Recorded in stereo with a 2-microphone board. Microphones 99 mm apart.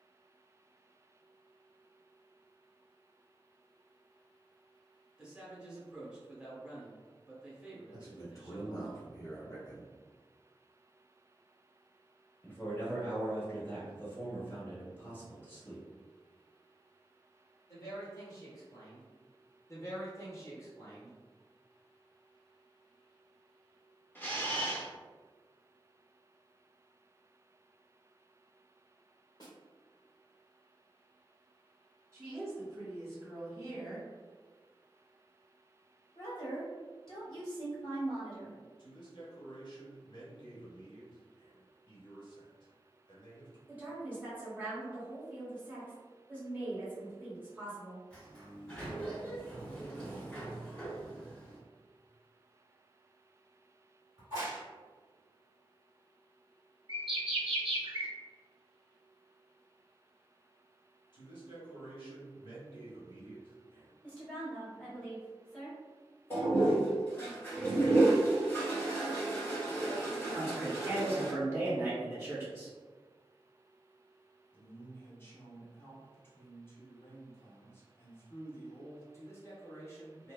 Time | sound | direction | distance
5.2 | a man speaking | 10° right (ahead or behind) | 0.8 m
7.9 | a man speaking | 35° left (ahead or behind) | 1.5 m
12.4 | a man speaking | 20° left (ahead or behind) | 1.0 m
17.7 | a woman speaking | 40° left (ahead or behind) | 1.4 m
19.7 | a woman speaking | 30° left (ahead or behind) | 0.8 m
24.1 | a camera shutter | 20° left (ahead or behind) | 0.6 m
29.4 | a snare drum | 45° left (ahead or behind) | 0.7 m
32.1 | a woman speaking | 30° right (ahead or behind) | 1.1 m
36.1 | a woman speaking | 45° left (ahead or behind) | 1.3 m
38.8 | a man speaking | 55° left (ahead or behind) | 1.3 m
43.7 | a woman speaking | 20° right (ahead or behind) | 1.6 m
48.1 | a sliding door | 10° left (ahead or behind) | 1.6 m
54.2 | a crack | 25° right (ahead or behind) | 1.5 m
56.9 | a bird | 65° right (ahead or behind) | 0.5 m
61.1 | a man speaking | 50° left (ahead or behind) | 1.1 m
64.0 | a woman speaking | 10° left (ahead or behind) | 1.4 m
66.3 | a toilet flushing | 25° left (ahead or behind) | 1.2 m
70.3 | a man speaking | 25° right (ahead or behind) | 1.1 m
74.5 | a man speaking | 25° left (ahead or behind) | 0.8 m
79.1 | a man speaking | 25° left (ahead or behind) | 0.8 m